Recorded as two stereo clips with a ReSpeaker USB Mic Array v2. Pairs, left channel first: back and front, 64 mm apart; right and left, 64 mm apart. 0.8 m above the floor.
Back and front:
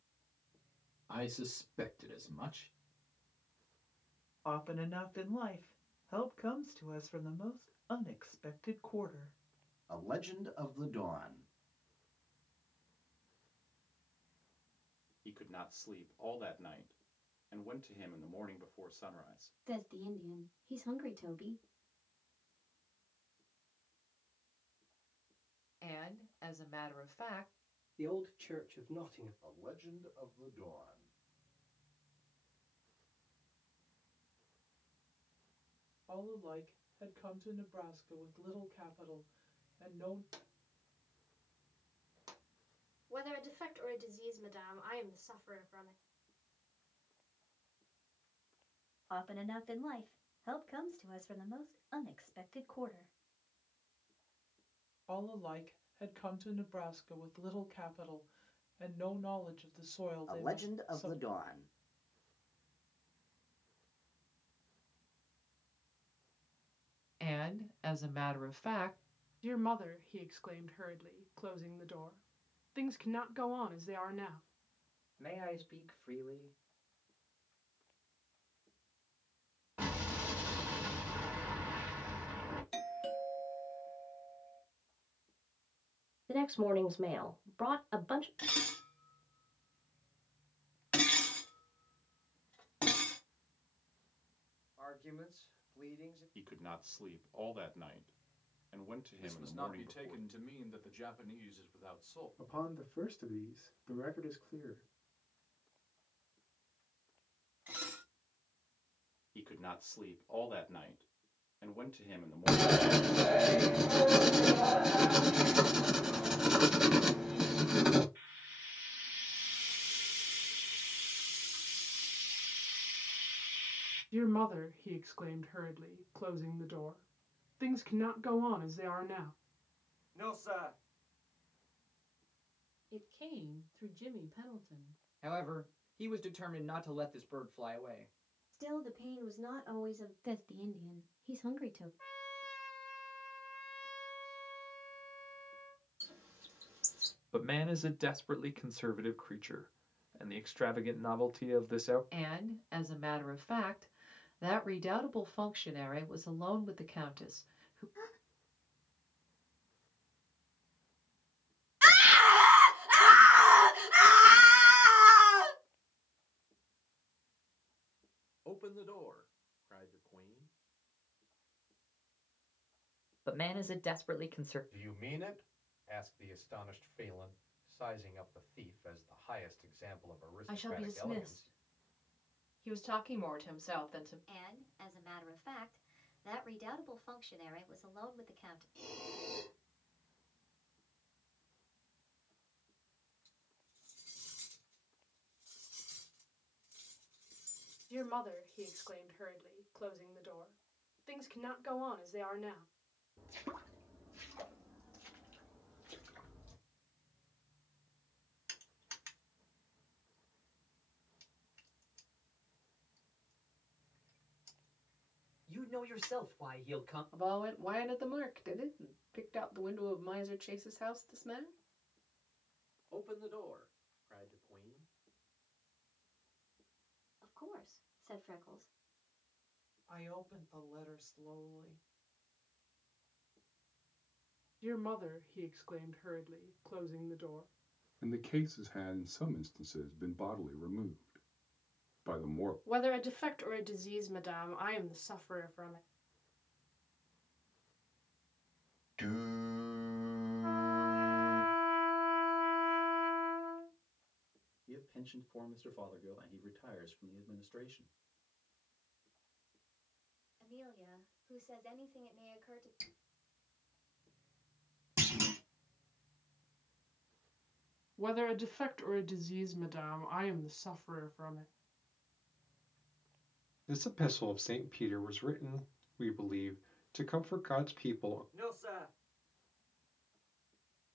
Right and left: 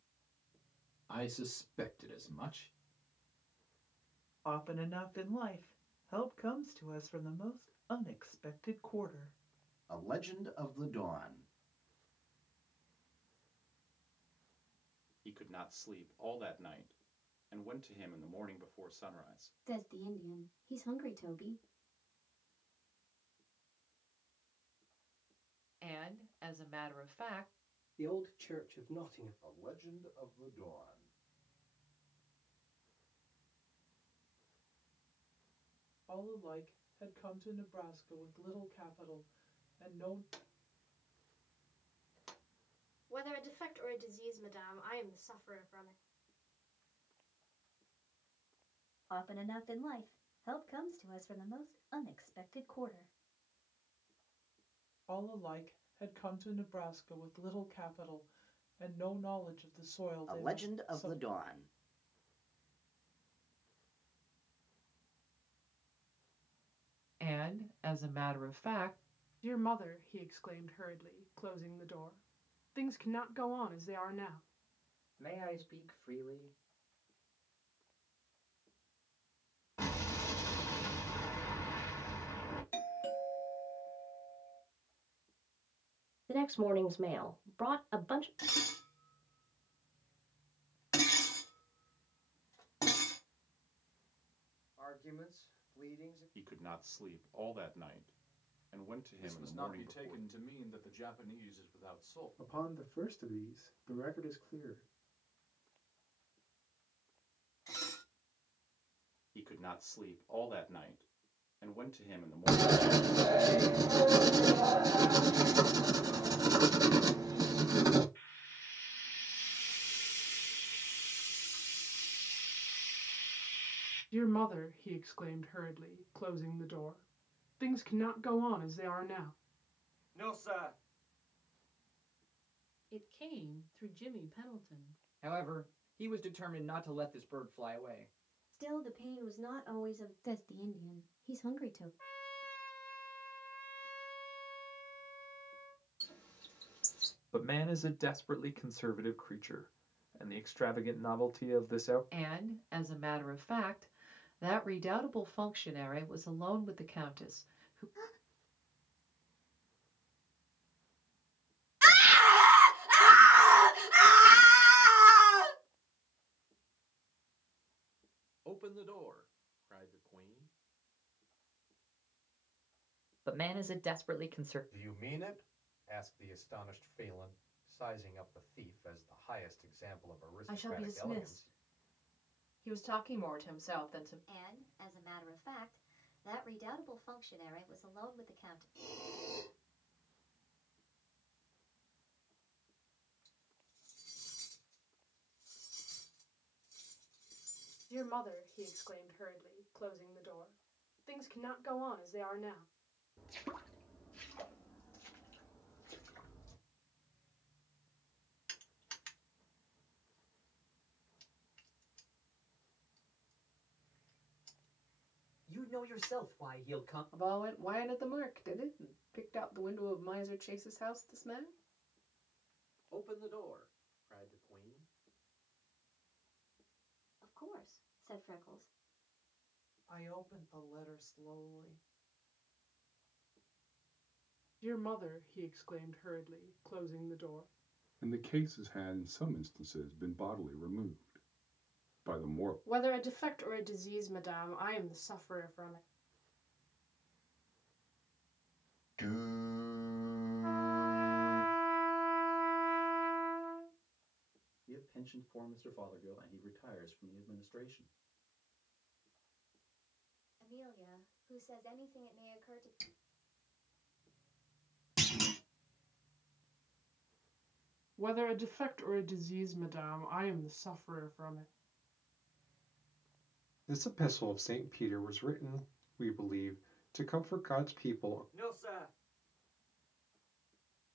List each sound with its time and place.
1.1 s a man speaking: 35° right, 0.9 m
4.5 s a woman speaking: 135° right, 0.9 m
9.9 s a man speaking: 35° right, 0.9 m
15.2 s a man speaking: 165° left, 0.7 m
19.7 s a woman speaking: 55° right, 1.7 m
25.8 s a woman speaking: 155° left, 0.7 m
28.0 s a man speaking: 70° right, 1.5 m
29.4 s a man speaking: 50° right, 2 m
36.1 s a woman speaking: 40° right, 1.5 m
40.3 s a drawer: straight ahead, 0.9 m
43.1 s a woman speaking: 40° right, 2.0 m
49.1 s a woman speaking: 100° right, 1.3 m
55.1 s a woman speaking: 100° right, 1.2 m
60.3 s a man speaking: 170° right, 0.6 m
67.2 s a woman speaking: 90° left, 0.7 m
69.4 s a woman speaking: 65° right, 0.6 m
75.2 s a man speaking: 95° right, 1.5 m
79.8 s an explosion: 60° right, 2 m
82.7 s a doorbell: 100° right, 1.1 m
86.3 s a woman speaking: 55° left, 0.8 m
88.4 s dishes clattering: 115° right, 0.7 m
94.8 s a man speaking: 90° right, 1.7 m
96.3 s a man speaking: 60° left, 0.7 m
99.2 s a man speaking: 100° right, 1.3 m
102.4 s a man speaking: 110° right, 1.5 m
107.7 s dishes clattering: 60° right, 1.0 m
109.3 s a man speaking: 125° right, 0.8 m
112.5 s writing: 80° left, 0.6 m
118.2 s frying: 45° right, 1.6 m
124.1 s a woman speaking: 30° right, 0.8 m
130.2 s a man speaking: 15° right, 1.4 m
132.9 s a woman speaking: 10° right, 1.0 m
135.2 s a man speaking: 60° left, 0.9 m
138.5 s a woman speaking: 25° left, 0.8 m
140.2 s a woman speaking: 65° right, 0.7 m
142.0 s a trumpet: 100° right, 1.1 m
146.0 s a bird: 35° right, 1.4 m
147.3 s a man speaking: 75° right, 0.6 m
152.1 s a woman speaking: 50° left, 1.0 m
157.9 s a gasp: 125° right, 0.6 m
161.8 s a scream: 45° left, 1.2 m
168.4 s a man speaking: 145° left, 0.7 m
173.3 s a man speaking: 130° left, 0.6 m
174.7 s a man speaking: 65° right, 2.5 m
180.5 s a woman speaking: 110° right, 1.3 m
184.3 s a woman speaking: 90° right, 2.5 m
188.8 s breathing: 105° right, 1.5 m
193.2 s cutlery clinking: 55° right, 1.5 m
197.9 s a woman speaking: 90° right, 1.6 m
203.2 s footsteps: 10° left, 1.0 m; by 206.6 s 65° right, 2 m
208.5 s crushing: 30° right, 1.6 m
215.5 s a man speaking: 80° right, 2.5 m
217.1 s a woman speaking: 75° right, 1.5 m
222.9 s a man speaking: 65° right, 1.8 m
227.2 s a woman speaking: 90° right, 1.9 m
229.9 s a woman speaking: 90° right, 1.8 m
234.6 s a woman speaking: 55° right, 1.0 m
238.0 s a man speaking: 80° left, 0.9 m
242.7 s a woman speaking: 110° right, 0.8 m
249.0 s singing: 80° right, 2.5 m
250.4 s a trumpet: 10° left, 1.4 m
254.7 s a man speaking: 100° right, 1.3 m
260.4 s a woman speaking: 70° right, 2.5 m
262.8 s dripping: 45° left, 1.1 m
265.0 s a clunk: straight ahead, 1.0 m
268.0 s a woman speaking: 95° left, 0.8 m
273.7 s a man speaking: 110° right, 0.7 m
278.3 s a man speaking: 40° right, 1.9 m